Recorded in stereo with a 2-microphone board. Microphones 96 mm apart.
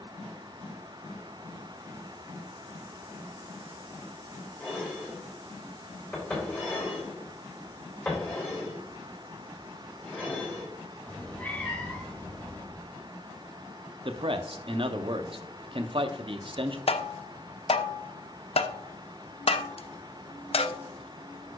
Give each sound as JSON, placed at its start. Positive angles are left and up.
{"t": 4.6, "sound": "dishes clattering", "side_deg": 15, "distance_m": 4.0}
{"t": 11.1, "sound": "a cat meowing", "side_deg": 15, "distance_m": 1.4}
{"t": 14.1, "sound": "a man speaking", "side_deg": -60, "distance_m": 0.6}
{"t": 16.9, "sound": "tapping", "side_deg": 75, "distance_m": 0.5}